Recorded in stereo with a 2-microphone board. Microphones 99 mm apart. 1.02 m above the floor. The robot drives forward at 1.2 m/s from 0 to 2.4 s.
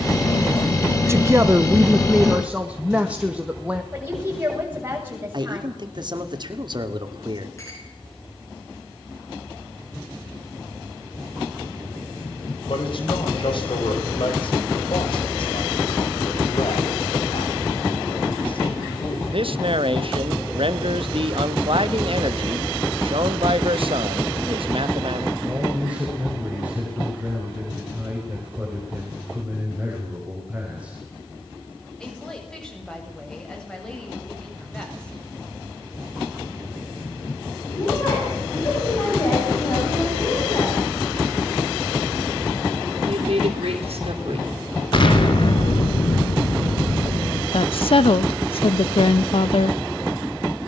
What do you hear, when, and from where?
1.1 s a woman speaking: 25° right (ahead or behind), 0.8 m; by 3.8 s 15° right (ahead or behind), 1.5 m
3.9 s a woman speaking: 20° right (ahead or behind), 7 m
5.3 s a man speaking: 50° right (ahead or behind), 2.5 m
7.6 s a clink: 30° left (ahead or behind), 8 m
12.7 s a man speaking: 60° left (ahead or behind), 5 m
19.3 s a man speaking: 65° right (ahead or behind), 1.0 m
25.4 s a man speaking: 15° right (ahead or behind), 6.5 m
32.0 s a woman speaking: 10° left (ahead or behind), 6.5 m
37.7 s a woman speaking: 35° left (ahead or behind), 9.5 m
43.1 s a woman speaking: 80° right, 3 m
44.9 s an explosion: 55° left (ahead or behind), 3 m
47.5 s a woman speaking: 65° left (ahead or behind), 0.9 m